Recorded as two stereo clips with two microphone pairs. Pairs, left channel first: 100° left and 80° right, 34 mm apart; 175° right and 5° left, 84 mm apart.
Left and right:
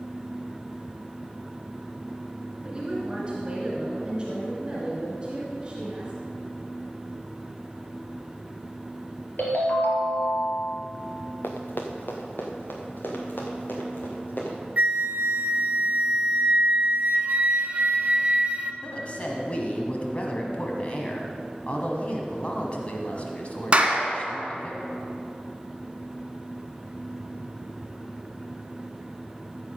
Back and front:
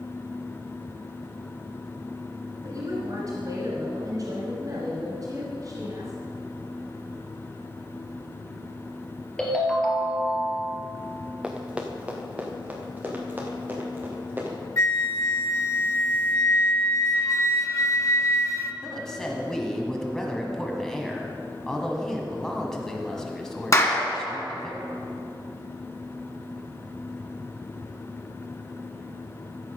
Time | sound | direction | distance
2.6 | a woman speaking | 20° right | 2 m
9.4 | a ringtone | 110° left | 2.5 m
11.4 | running footsteps | 90° left | 1.5 m
14.8 | a flute | 120° right | 0.7 m
18.8 | a woman speaking | 110° left | 1.3 m
23.7 | a clap | 130° right | 1.7 m